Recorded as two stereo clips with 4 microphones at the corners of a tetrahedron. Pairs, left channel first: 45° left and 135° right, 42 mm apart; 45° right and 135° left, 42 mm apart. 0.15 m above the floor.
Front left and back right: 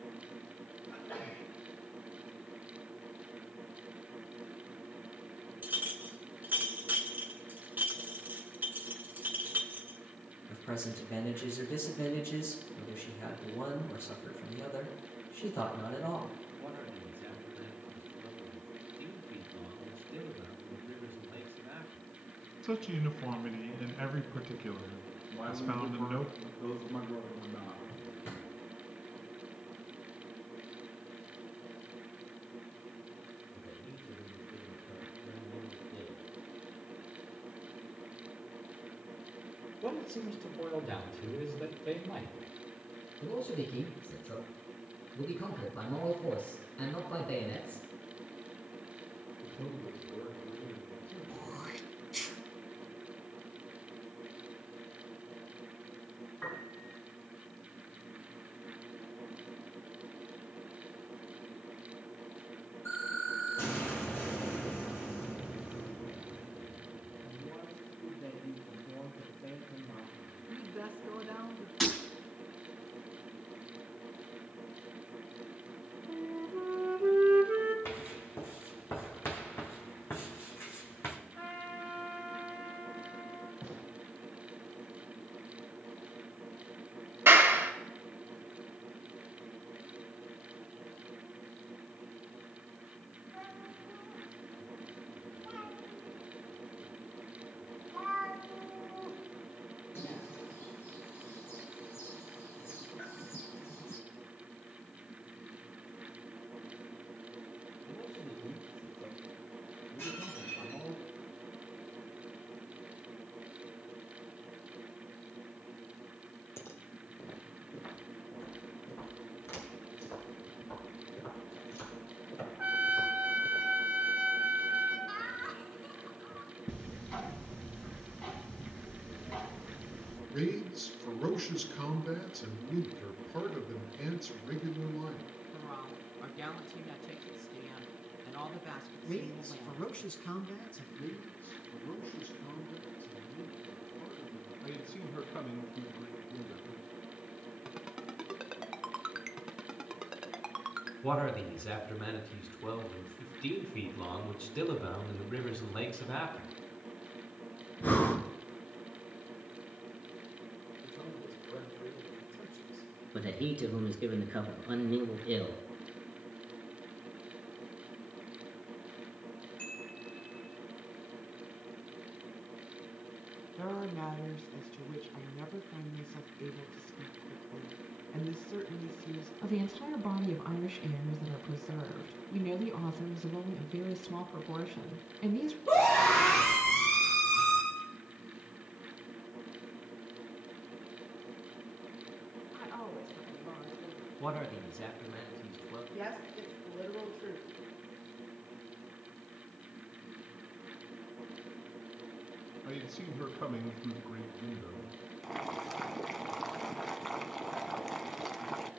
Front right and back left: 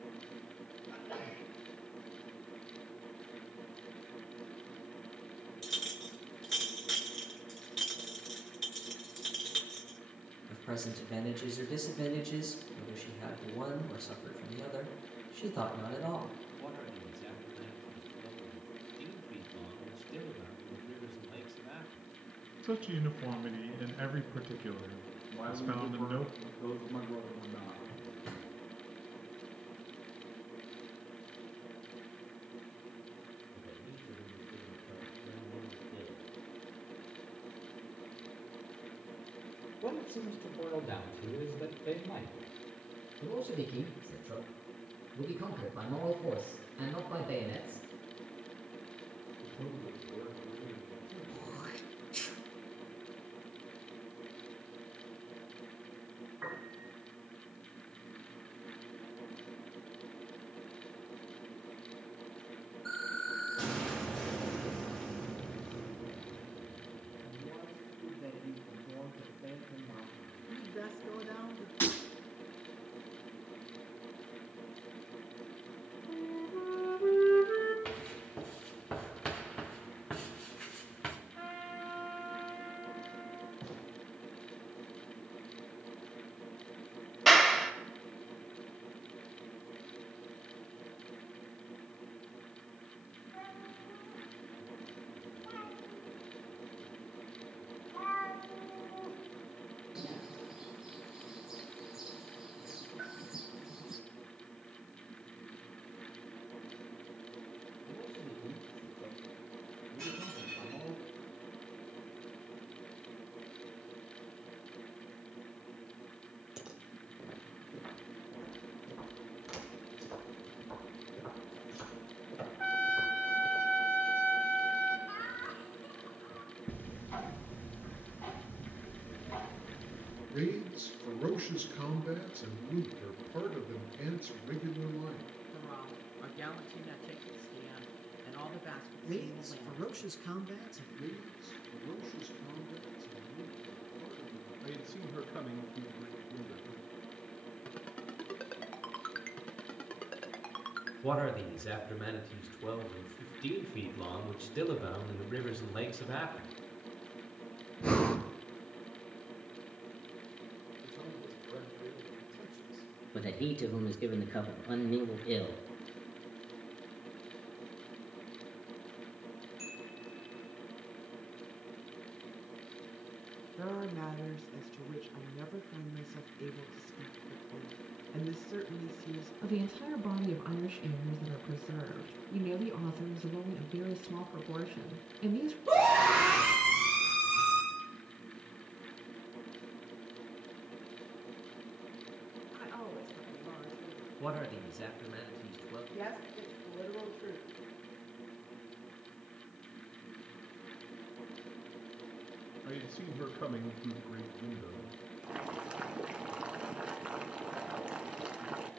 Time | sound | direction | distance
0.9 | a sneeze | 10° left | 3.5 m
5.6 | a clink | 130° right | 1.4 m
10.5 | a man speaking | 35° left | 4.5 m
16.6 | a man speaking | 135° right | 2.5 m
22.6 | a man speaking | 160° left | 1.2 m
25.3 | a man speaking | 10° right | 5.5 m
27.9 | a drawer | 35° left | 7 m
33.5 | a man speaking | 85° left | 4 m
39.8 | a man speaking | 30° right | 3.5 m
43.2 | a man speaking | 90° left | 5.5 m
49.4 | a man speaking | 90° left | 6 m
51.3 | throat clearing | 50° right | 1.0 m
56.4 | a piano | 95° left | 4 m
62.9 | an explosion | 35° left | 3.5 m
67.2 | a man speaking | 45° left | 2.5 m
70.5 | a woman speaking | 105° right | 1.6 m
71.8 | breaking glass | 40° right | 4.5 m
76.1 | a flute | 80° right | 1.2 m
77.8 | writing | 25° left | 2 m
81.3 | a trumpet | 10° left | 4 m
83.6 | a gunshot | 50° left | 7 m
87.3 | a clap | 135° right | 2.5 m
93.3 | a cat meowing | 45° right | 4 m
100.0 | a bird | 65° left | 1.6 m
103.0 | a bell | 80° left | 1.3 m
107.9 | a man speaking | 50° left | 5.5 m
110.0 | dishes clattering | 35° left | 5.5 m
116.6 | footsteps | 60° left | 1.7 m
122.6 | a trumpet | 100° right | 1.8 m
125.1 | laughter | 25° right | 5 m
126.7 | ticking | 10° right | 6 m
130.3 | a man speaking | 130° left | 1.9 m
135.5 | a woman speaking | 35° right | 1.2 m
139.1 | a man speaking | 60° left | 1.2 m
140.9 | a man speaking | 55° left | 1.9 m
144.6 | a man speaking | 30° left | 1.5 m
147.7 | a ringtone | 75° right | 0.5 m
151.0 | a man speaking | straight ahead | 2 m
157.8 | breathing | 10° left | 0.8 m
160.8 | a man speaking | 55° left | 4.5 m
163.1 | a man speaking | 90° right | 2.0 m
169.6 | a chime | 60° left | 1.7 m
173.6 | a woman speaking | 40° left | 1.2 m
179.4 | a woman speaking | 140° left | 1.1 m
185.7 | a scream | 60° left | 4.5 m
192.5 | a woman speaking | 10° left | 1.4 m
194.2 | a man speaking | 25° left | 1.2 m
195.9 | a woman speaking | 10° right | 4 m
202.7 | a man speaking | 50° right | 1.6 m
205.2 | boiling | 125° left | 0.6 m